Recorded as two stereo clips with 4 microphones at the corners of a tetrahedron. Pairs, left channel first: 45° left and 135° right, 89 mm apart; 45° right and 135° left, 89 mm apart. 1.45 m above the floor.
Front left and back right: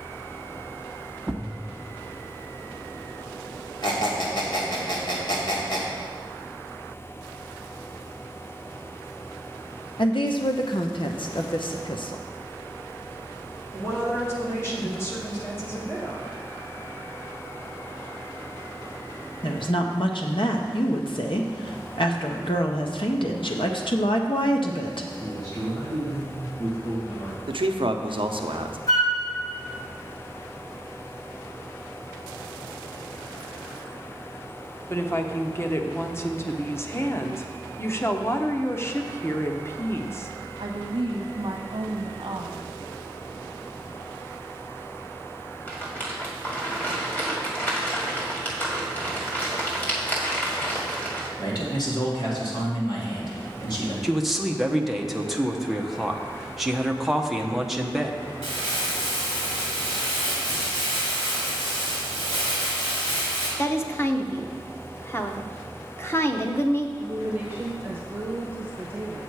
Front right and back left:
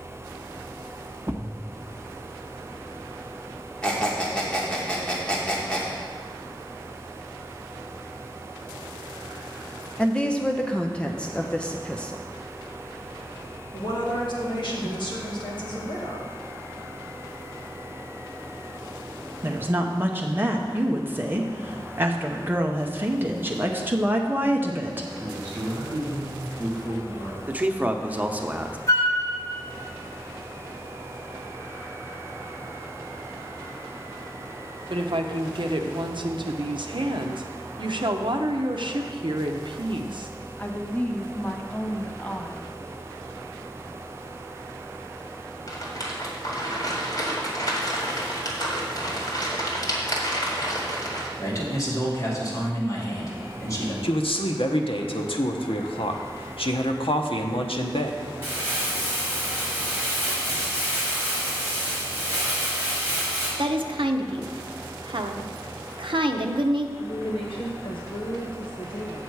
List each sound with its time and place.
1.3 s a thud: 145° left, 0.9 m
3.8 s a squeak: 35° left, 1.6 m
10.0 s a woman speaking: 30° left, 0.6 m
13.7 s a woman speaking: 15° right, 1.9 m
19.4 s a woman speaking: 70° left, 0.7 m
25.2 s a man speaking: 10° left, 2.5 m
27.5 s a man speaking: 150° right, 0.7 m
28.9 s a flute: 5° left, 2.5 m
34.9 s a woman speaking: 110° left, 0.8 m
40.6 s a woman speaking: 115° right, 0.9 m
45.7 s a rattle: 20° right, 1.8 m
51.4 s a man speaking: 10° left, 2.5 m
54.0 s a man speaking: 45° right, 0.8 m
58.4 s crumpling: 65° left, 4 m
63.6 s a woman speaking: 110° left, 0.8 m
67.0 s a woman speaking: 65° right, 1.1 m